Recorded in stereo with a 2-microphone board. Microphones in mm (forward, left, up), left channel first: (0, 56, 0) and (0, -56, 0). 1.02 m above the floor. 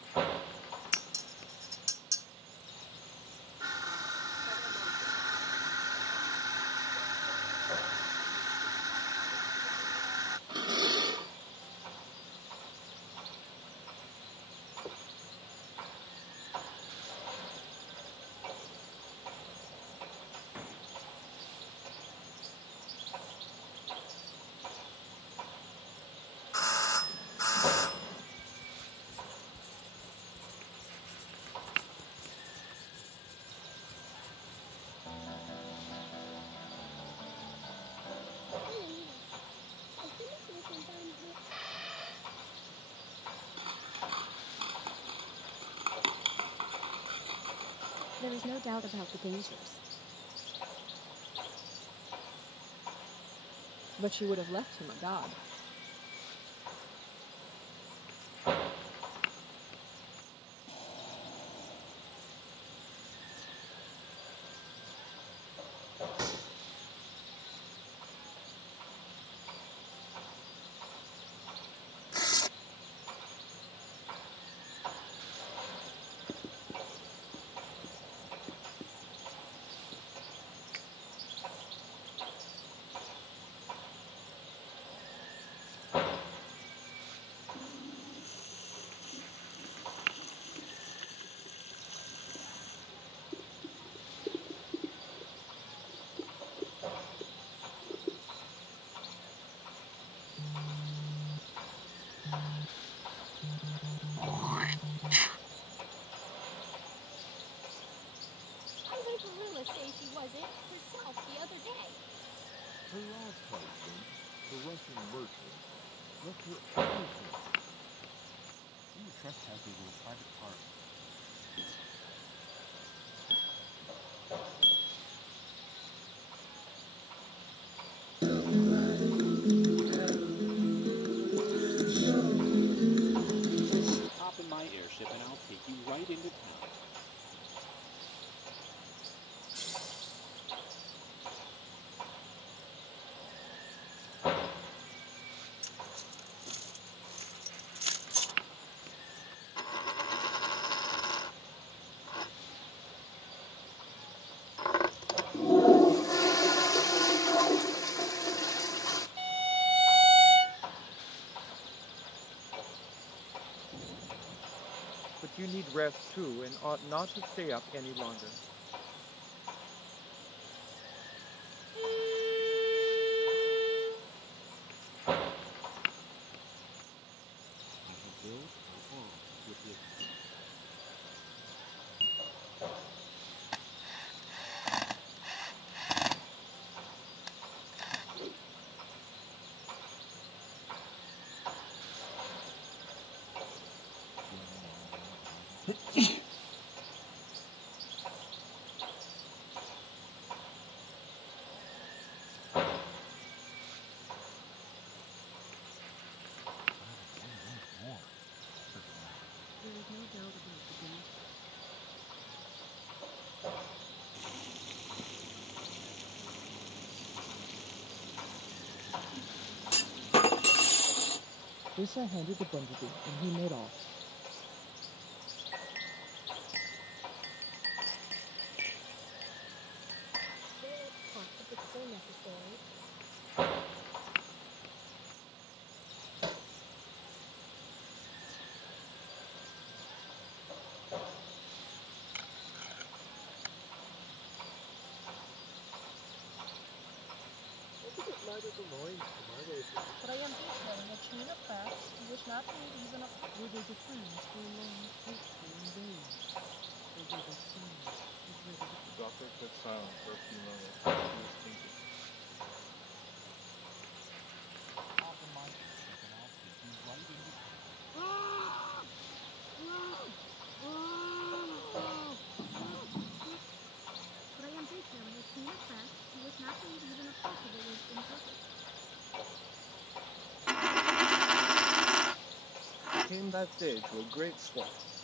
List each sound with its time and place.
0.9 s dishes clattering: 25° right (ahead or behind)
3.6 s crushing: 35° right (ahead or behind)
10.5 s dishes clattering: 40° right (ahead or behind)
14.8 s knocking: 10° right (ahead or behind)
20.6 s a gunshot: 15° right (ahead or behind)
26.5 s a doorbell: 30° left (ahead or behind)
28.4 s writing: 65° left (ahead or behind)
35.0 s a piano: 35° left (ahead or behind)
38.7 s a child speaking: 50° right (ahead or behind)
41.4 s dishes clattering: 5° right (ahead or behind)
43.6 s scissors: 55° right (ahead or behind)
48.2 s a woman speaking: 35° right (ahead or behind)
54.0 s a woman speaking: 50° right (ahead or behind)
60.7 s an explosion: 65° left (ahead or behind)
66.2 s a gunshot: 35° right (ahead or behind)
72.1 s tearing paper: 40° left (ahead or behind)
76.3 s writing: 20° left (ahead or behind)
80.7 s a finger snap: 20° right (ahead or behind)
87.5 s a running tap: 70° left (ahead or behind)
93.3 s boiling: 5° left (ahead or behind)
100.2 s a phone buzzing: 20° left (ahead or behind)
104.2 s throat clearing: 15° right (ahead or behind)
108.9 s a woman speaking: 55° right (ahead or behind)
112.9 s a man speaking: 25° left (ahead or behind)
119.0 s a man speaking: 30° right (ahead or behind)
121.6 s a bell: 15° right (ahead or behind)
128.2 s a guitar: 45° right (ahead or behind)
134.2 s a man speaking: 75° left (ahead or behind)
139.4 s laughter: 5° left (ahead or behind)
145.6 s keys jangling: 60° right (ahead or behind)
149.6 s a dropped coin: 40° left (ahead or behind)
155.3 s a toilet flushing: 30° left (ahead or behind)
159.2 s a violin: 55° right (ahead or behind)
163.7 s an explosion: 45° right (ahead or behind)
165.2 s a woman speaking: 15° left (ahead or behind)
171.8 s a violin: 55° right (ahead or behind)
177.8 s a man speaking: 90° right
180.0 s a bell: 50° right (ahead or behind)
183.5 s a drill: centre (ahead or behind)
188.2 s a whoosh: 60° right (ahead or behind)
194.3 s a man speaking: 85° left
195.7 s a sneeze: 60° left (ahead or behind)
206.8 s a man speaking: 35° left (ahead or behind)
209.6 s a woman speaking: 45° left (ahead or behind)
214.2 s boiling: centre (ahead or behind)
219.7 s a clunk: 60° left (ahead or behind)
221.8 s a woman speaking: 35° right (ahead or behind)
225.5 s a clink: 20° right (ahead or behind)
230.6 s a woman speaking: 60° right (ahead or behind)
236.2 s hammering: 45° right (ahead or behind)
242.1 s tape being pulled: 15° right (ahead or behind)
247.8 s a man speaking: 15° left (ahead or behind)
250.0 s a woman speaking: 45° right (ahead or behind)
253.3 s a woman speaking: 20° right (ahead or behind)
258.9 s a man speaking: 60° left (ahead or behind)
265.0 s a man speaking: 60° right (ahead or behind)
267.9 s a scream: 55° left (ahead or behind)
272.4 s tapping: 50° left (ahead or behind)
274.4 s a woman speaking: 15° right (ahead or behind)
280.5 s a dropped coin: 10° right (ahead or behind)
282.9 s a man speaking: 30° right (ahead or behind)